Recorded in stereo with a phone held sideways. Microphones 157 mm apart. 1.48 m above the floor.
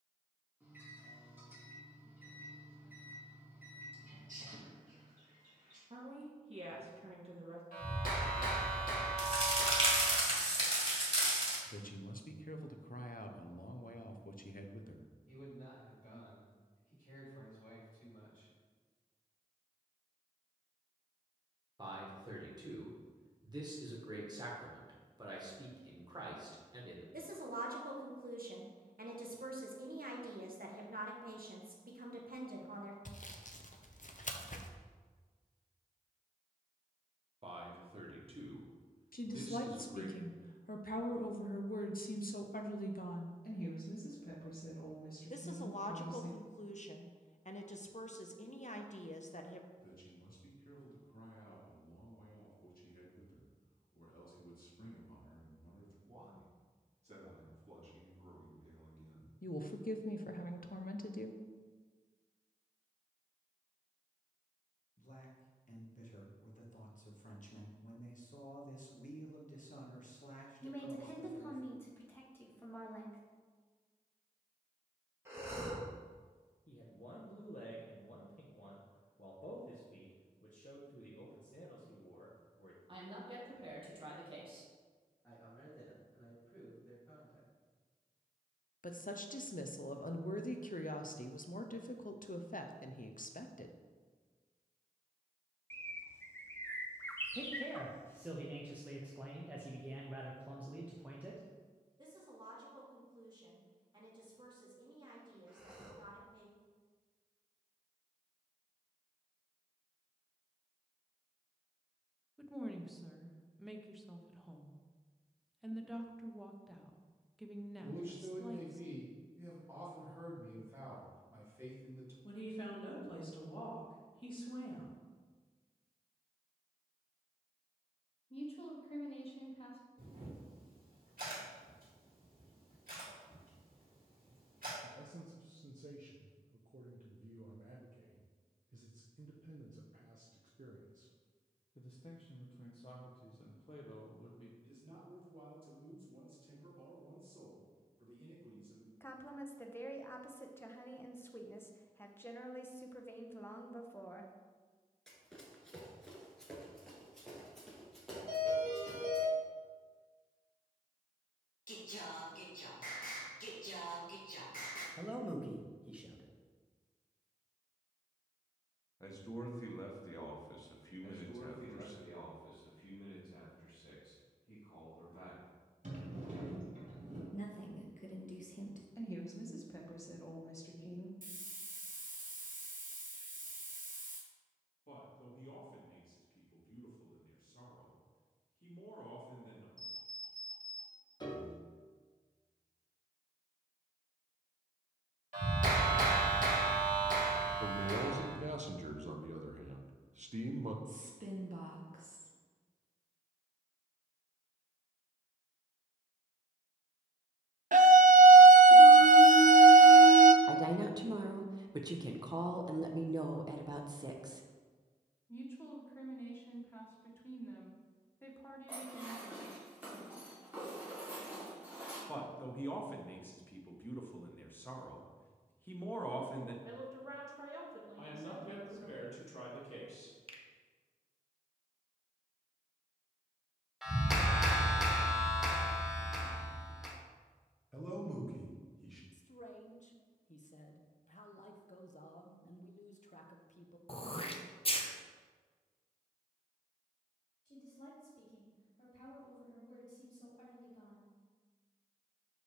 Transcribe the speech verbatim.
Are we? Yeah, it's turning to the rest. But she must be careful to cry out a long way off what she had with her. He would not have gone. He cared for his wife too much. five thirty-two. This is a great sacrament, but I speak in Christ and in... This is a logical conclusion, and it disperses any ideas that hypnotic patients become dependent on their... five thirty-two. She disliked speaking. Her power over her words seemed so utterly gone. And here was Missus Pepper, said old Mister This King, is a logical conclusion, and it disperses any ideas that have... That she must be careful to cry out a long way off what she had with her, or else he would spring upon her and wonder why, said I, flushing and growing pale again. You will forgive me for having tormented you? Black and bitter were the thoughts of Frenchmen when they saw this wheel of dishonor slashed. You may depend upon me to protect you from Marlank. He had one blue leg and one pink one, while both his feet, which showed through the open sandals he wore, were... I am not yet prepared to try the case. I honor them, and I approve their conduct. But such dismissal of unworthy curiosity was more difficult to effect than he expected. Take care, Sylvie anxiously exclaimed as he began rather clumsily to point it. This is a logical conclusion, and it disperses any ideas that hypnotic patients... Good morning, sir. Make yourself at home. And the doctor walked out, giving Nat Which though it may be, you have often heard me avow my faith in the... T when he found no place to walk, he swam. Mutual recrimination past... The essence of sensation, according to the view I'm advocating, is its independence of past experience. The distinction between Socrates and Plato would be... It is not worthwhile to lose one's temper or one's soul for the iniquities of... Compliments the very opposite to honey and sweetness have generally supervened long before. Good job, good job, good job, good job. Hello, Mookie, he shouted. As Dorothy left the office a few As minutes Dorothy after left six. the office a few minutes after six, he called her back. Nothing could induce him to... And here was Missus Pepper, said old Mister King. But though he often makes his people beautiful in their sorrow, he more often than not... Passengers, on the other hand, steam but spin box. I dine out tomorrow, but you can call and let me know at about six. Mutual recrimination passed between them. They parted again. But though he often makes his people beautiful in their sorrow, he more often than... I looked around triumphantly. I am not yet prepared to try the case. Hello, Mookie. He sh- Strange, he said. How life goes on, and we lose track of people. She disliked speaking. Her power over her words seemed so utterly gone.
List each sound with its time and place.
0.6 s a microwave: 15° right (ahead or behind), 1.7 m
4.1 s a bird: 55° right (ahead or behind), 2 m
5.9 s a woman speaking: 45° right (ahead or behind), 1.1 m
7.7 s a clap: 70° left (ahead or behind), 1.8 m
9.2 s a crack: 45° right (ahead or behind), 1.7 m
11.7 s a man speaking: 70° left (ahead or behind), 0.6 m
15.3 s a man speaking: 65° left (ahead or behind), 2.5 m
21.8 s a man speaking: 30° right (ahead or behind), 1.2 m
27.1 s a woman speaking: 80° right, 1.1 m
33.0 s sawing: 60° left (ahead or behind), 0.5 m
37.4 s a man speaking: 40° right (ahead or behind), 1.1 m
39.1 s a woman speaking: 75° left (ahead or behind), 0.6 m
43.4 s a woman speaking: 85° left, 1.7 m
45.3 s a woman speaking: 55° left (ahead or behind), 0.6 m
49.8 s a man speaking: 80° left, 1.9 m
56.0 s a man speaking: 50° right (ahead or behind), 2 m
59.4 s a woman speaking: 75° left (ahead or behind), 0.5 m
65.0 s a man speaking: 60° left (ahead or behind), 1.1 m
70.6 s a woman speaking: 15° left (ahead or behind), 1.3 m
75.2 s breathing: 15° right (ahead or behind), 2.5 m
76.7 s a man speaking: 60° left (ahead or behind), 0.9 m
82.9 s a woman speaking: 35° right (ahead or behind), 1.7 m
85.2 s a man speaking: 15° left (ahead or behind), 2.5 m
88.8 s a woman speaking: 65° left (ahead or behind), 0.5 m
95.7 s a bird: 15° left (ahead or behind), 0.5 m
97.3 s a man speaking: 10° right (ahead or behind), 0.7 m
102.0 s a woman speaking: 30° right (ahead or behind), 2 m
105.5 s breathing: 5° right (ahead or behind), 1.4 m
112.4 s a woman speaking: centre (ahead or behind), 0.7 m
117.8 s a man speaking: 15° right (ahead or behind), 1.9 m
122.2 s a woman speaking: 35° left (ahead or behind), 1.7 m
128.3 s a woman speaking: 40° left (ahead or behind), 1.2 m
130.0 s a camera shutter: 75° right (ahead or behind), 2 m
134.8 s a man speaking: 60° right (ahead or behind), 0.6 m
141.8 s a man speaking: 40° left (ahead or behind), 0.6 m
144.6 s a man speaking: 40° right (ahead or behind), 2 m
149.0 s a woman speaking: 15° left (ahead or behind), 0.6 m
155.1 s running footsteps: 5° left (ahead or behind), 1.5 m; by 159.3 s centre (ahead or behind), 4 m
158.3 s a doorbell: 45° right (ahead or behind), 1.7 m
161.7 s singing: 65° left (ahead or behind), 1.2 m
165.0 s a man speaking: 10° right (ahead or behind), 0.9 m
169.0 s a man speaking: 25° left (ahead or behind), 0.9 m
171.0 s a man speaking: 70° left (ahead or behind), 2 m
175.8 s a sliding door: 60° right (ahead or behind), 2.5 m
177.3 s a woman speaking: 60° left (ahead or behind), 1.1 m
178.9 s a woman speaking: 20° left (ahead or behind), 1.1 m
181.2 s a hiss: 65° right (ahead or behind), 0.8 m
184.9 s a man speaking: 75° left (ahead or behind), 2 m
189.8 s an alarm clock: 5° left (ahead or behind), 3 m
191.2 s a piano: 30° left (ahead or behind), 0.9 m
195.3 s a clap: 60° right (ahead or behind), 1.7 m
197.6 s a man speaking: 55° right (ahead or behind), 0.6 m
200.8 s a woman speaking: 60° right (ahead or behind), 0.7 m
207.7 s a scream: 60° right (ahead or behind), 0.6 m
210.4 s a woman speaking: 30° right (ahead or behind), 0.6 m
215.3 s a woman speaking: 15° left (ahead or behind), 1.1 m
218.7 s dishes clattering: 10° right (ahead or behind), 2.5 m
222.1 s a man speaking: 15° left (ahead or behind), 0.9 m
226.6 s a woman speaking: 20° right (ahead or behind), 1.4 m
228.0 s a woman speaking: 50° left (ahead or behind), 1.9 m
230.3 s a finger snap: 40° right (ahead or behind), 0.6 m
233.8 s a clap: 5° right (ahead or behind), 1.2 m
237.7 s a man speaking: centre (ahead or behind), 1.3 m
239.1 s a man speaking: 55° left (ahead or behind), 0.7 m
243.9 s throat clearing: 40° left (ahead or behind), 0.6 m
247.4 s a woman speaking: 55° left (ahead or behind), 2.5 m